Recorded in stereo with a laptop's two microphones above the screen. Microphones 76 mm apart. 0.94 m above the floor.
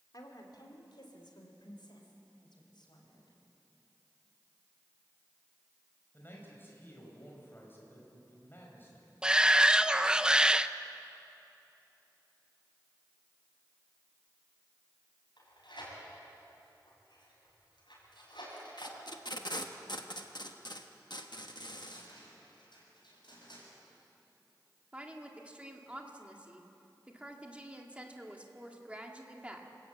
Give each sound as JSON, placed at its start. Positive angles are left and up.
{"t": 0.1, "sound": "a woman speaking", "side_deg": 55, "distance_m": 3.0}
{"t": 6.1, "sound": "a man speaking", "side_deg": 30, "distance_m": 4.5}
{"t": 9.2, "sound": "a shout", "side_deg": -10, "distance_m": 0.6}
{"t": 15.4, "sound": "tearing paper", "side_deg": 80, "distance_m": 7.5}
{"t": 18.8, "sound": "tape being pulled", "side_deg": 70, "distance_m": 1.2}
{"t": 21.9, "sound": "a cupboard door", "side_deg": 80, "distance_m": 7.0}
{"t": 24.9, "sound": "a woman speaking", "side_deg": -15, "distance_m": 1.7}